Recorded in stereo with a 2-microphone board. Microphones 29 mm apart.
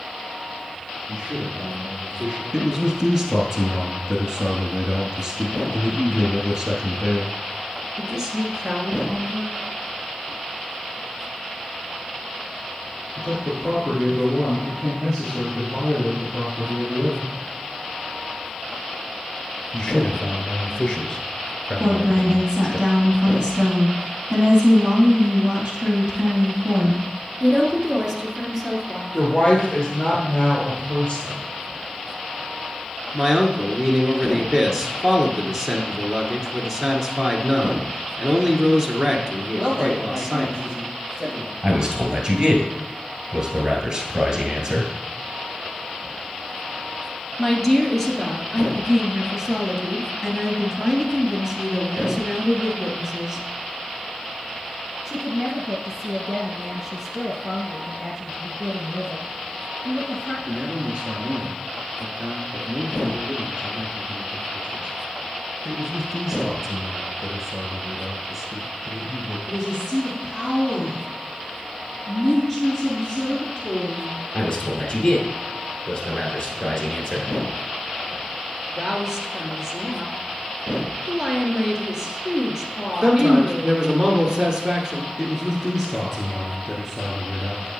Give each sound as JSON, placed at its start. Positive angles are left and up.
{"t": 1.1, "sound": "a man speaking", "side_deg": -35, "distance_m": 2.5}
{"t": 2.5, "sound": "a man speaking", "side_deg": -10, "distance_m": 1.5}
{"t": 8.0, "sound": "a woman speaking", "side_deg": -20, "distance_m": 1.9}
{"t": 13.2, "sound": "a man speaking", "side_deg": 0, "distance_m": 3.0}
{"t": 19.7, "sound": "a man speaking", "side_deg": 25, "distance_m": 1.3}
{"t": 21.8, "sound": "a woman speaking", "side_deg": -60, "distance_m": 2.5}
{"t": 27.4, "sound": "a woman speaking", "side_deg": -15, "distance_m": 1.6}
{"t": 29.1, "sound": "a woman speaking", "side_deg": 35, "distance_m": 1.8}
{"t": 33.1, "sound": "a man speaking", "side_deg": -20, "distance_m": 1.1}
{"t": 39.5, "sound": "a man speaking", "side_deg": -20, "distance_m": 3.5}
{"t": 41.6, "sound": "a man speaking", "side_deg": -35, "distance_m": 1.8}
{"t": 47.4, "sound": "a woman speaking", "side_deg": 5, "distance_m": 1.4}
{"t": 48.7, "sound": "a woman speaking", "side_deg": -20, "distance_m": 1.4}
{"t": 55.0, "sound": "a woman speaking", "side_deg": -5, "distance_m": 1.3}
{"t": 60.5, "sound": "a man speaking", "side_deg": -40, "distance_m": 1.4}
{"t": 65.7, "sound": "a man speaking", "side_deg": -10, "distance_m": 1.3}
{"t": 69.5, "sound": "a woman speaking", "side_deg": 0, "distance_m": 1.6}
{"t": 74.3, "sound": "a man speaking", "side_deg": 25, "distance_m": 2.5}
{"t": 78.8, "sound": "a woman speaking", "side_deg": -15, "distance_m": 1.7}
{"t": 83.0, "sound": "a man speaking", "side_deg": -40, "distance_m": 1.4}
{"t": 85.2, "sound": "a man speaking", "side_deg": 0, "distance_m": 1.5}